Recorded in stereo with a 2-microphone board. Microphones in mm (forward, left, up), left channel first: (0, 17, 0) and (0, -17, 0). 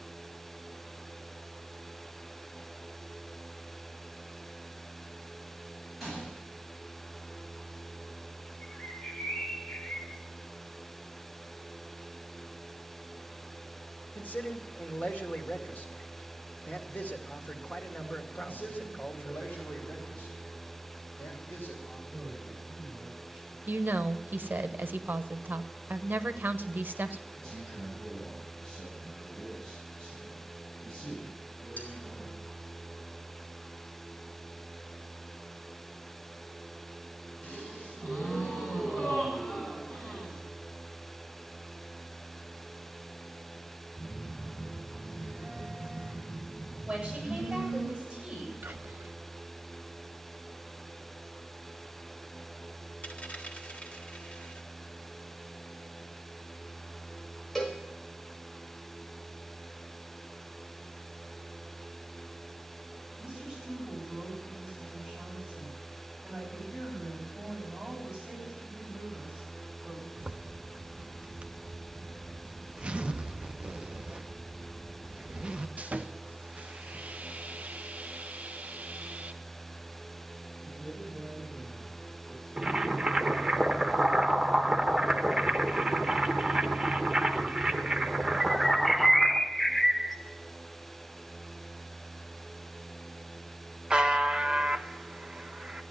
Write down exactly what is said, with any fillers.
Considered in leisurely retrospect, that visit offered quite a number of promises and called for leisurely retrospect. That visit offered. You know, he said as he paused at the top, I've never counted these steps. As you trample along, September lives inside you. You see, where are you going? When she came back with his tea, Mister Struble drove to Missus O'Shaughnessy, and I could hear her imploring all the saints to preserve us. But we wouldn't let him in.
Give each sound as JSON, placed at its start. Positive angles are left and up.
{"t": 6.0, "sound": "a gunshot", "side_deg": 0, "distance_m": 9.0}
{"t": 8.6, "sound": "a bird", "side_deg": 50, "distance_m": 1.8}
{"t": 14.2, "sound": "a man speaking", "side_deg": 55, "distance_m": 2.0}
{"t": 18.4, "sound": "a man speaking", "side_deg": 55, "distance_m": 7.0}
{"t": 22.1, "sound": "a man speaking", "side_deg": -20, "distance_m": 7.5}
{"t": 23.7, "sound": "a woman speaking", "side_deg": -70, "distance_m": 1.0}
{"t": 27.3, "sound": "a man speaking", "side_deg": 15, "distance_m": 8.5}
{"t": 31.8, "sound": "cutlery clinking", "side_deg": 55, "distance_m": 3.5}
{"t": 37.4, "sound": "a gasp", "side_deg": 50, "distance_m": 8.0}
{"t": 44.0, "sound": "a phone buzzing", "side_deg": -15, "distance_m": 10.0}
{"t": 46.9, "sound": "a woman speaking", "side_deg": -25, "distance_m": 8.0}
{"t": 48.6, "sound": "whispering", "side_deg": -80, "distance_m": 1.3}
{"t": 53.0, "sound": "a dropped coin", "side_deg": 40, "distance_m": 1.5}
{"t": 57.5, "sound": "a cowbell", "side_deg": 10, "distance_m": 1.8}
{"t": 63.2, "sound": "a woman speaking", "side_deg": -15, "distance_m": 9.5}
{"t": 70.2, "sound": "a zipper", "side_deg": -35, "distance_m": 0.7}
{"t": 75.8, "sound": "sawing", "side_deg": -45, "distance_m": 0.7}
{"t": 80.6, "sound": "a woman speaking", "side_deg": -15, "distance_m": 8.5}
{"t": 82.6, "sound": "boiling", "side_deg": -15, "distance_m": 1.2}
{"t": 88.4, "sound": "a bird", "side_deg": 5, "distance_m": 0.8}
{"t": 93.9, "sound": "a buzzer", "side_deg": -25, "distance_m": 1.2}